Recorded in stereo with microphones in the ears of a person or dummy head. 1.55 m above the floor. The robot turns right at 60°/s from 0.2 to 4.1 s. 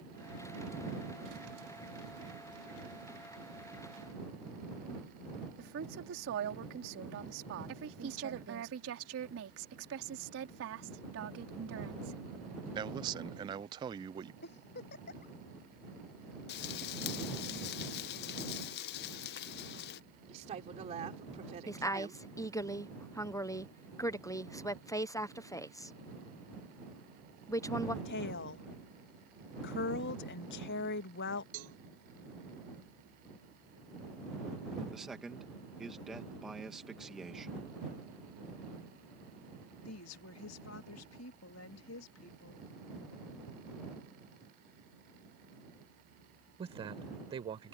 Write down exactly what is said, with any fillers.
The fruits of the soil were consumed on the spot. Every feature or every gesture it makes expresses steadfast, dogged endurance. Now listen, and I will tell you what you... He stifled a laugh of prophetic His triumph. Eyes, eagerly, hungrily, critically, swept face after face. Which one what? Tail. Curled and carried well... The second is death by asphyxiation. These were his father's people and his people. With that, they walk again.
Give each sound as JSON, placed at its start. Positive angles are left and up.
{"t": 5.6, "sound": "a woman speaking", "side_deg": -70}
{"t": 7.7, "sound": "a woman speaking", "side_deg": -80}
{"t": 12.7, "sound": "a man speaking", "side_deg": -25}
{"t": 14.4, "sound": "a giggle", "side_deg": 55}
{"t": 16.5, "sound": "frying", "side_deg": 55}
{"t": 20.3, "sound": "a woman speaking", "side_deg": -35}
{"t": 21.7, "sound": "a woman speaking", "side_deg": 15}
{"t": 28.1, "sound": "a woman speaking", "side_deg": 65}
{"t": 31.5, "sound": "a cowbell", "side_deg": -70}
{"t": 34.9, "sound": "a man speaking", "side_deg": -5}
{"t": 39.9, "sound": "a woman speaking", "side_deg": 90}
{"t": 46.6, "sound": "a man speaking", "side_deg": -30}